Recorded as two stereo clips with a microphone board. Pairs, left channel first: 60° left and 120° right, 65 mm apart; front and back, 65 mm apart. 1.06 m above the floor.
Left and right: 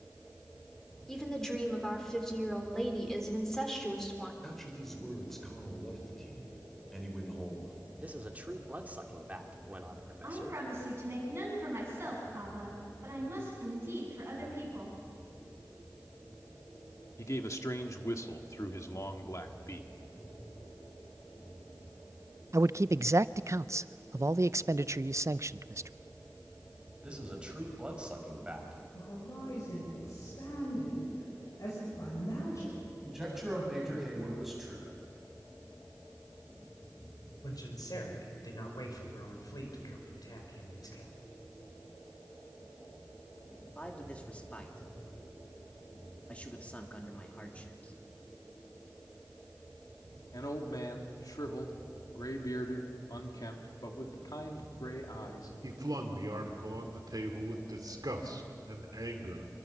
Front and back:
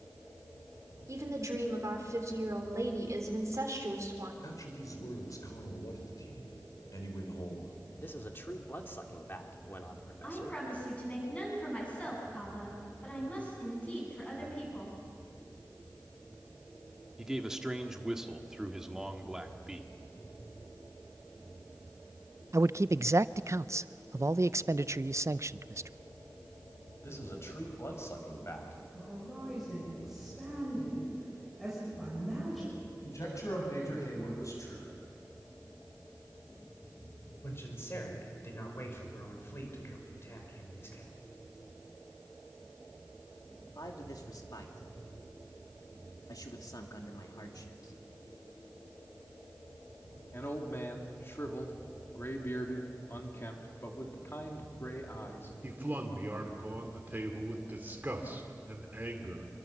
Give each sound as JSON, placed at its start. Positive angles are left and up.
{"t": 1.1, "sound": "a woman speaking", "azimuth_deg": 145, "distance_m": 3.5}
{"t": 4.4, "sound": "a man speaking", "azimuth_deg": -25, "distance_m": 4.5}
{"t": 8.0, "sound": "a man speaking", "azimuth_deg": -55, "distance_m": 2.5}
{"t": 10.2, "sound": "a woman speaking", "azimuth_deg": -70, "distance_m": 8.5}
{"t": 17.2, "sound": "a man speaking", "azimuth_deg": 100, "distance_m": 1.8}
{"t": 22.5, "sound": "a man speaking", "azimuth_deg": -150, "distance_m": 0.5}
{"t": 27.0, "sound": "a man speaking", "azimuth_deg": -45, "distance_m": 4.5}
{"t": 28.9, "sound": "a woman speaking", "azimuth_deg": 90, "distance_m": 5.0}
{"t": 33.0, "sound": "a man speaking", "azimuth_deg": -35, "distance_m": 7.5}
{"t": 37.4, "sound": "a man speaking", "azimuth_deg": 50, "distance_m": 5.5}
{"t": 43.8, "sound": "a man speaking", "azimuth_deg": -10, "distance_m": 2.5}
{"t": 50.3, "sound": "a man speaking", "azimuth_deg": 50, "distance_m": 2.5}
{"t": 55.6, "sound": "a man speaking", "azimuth_deg": -120, "distance_m": 2.5}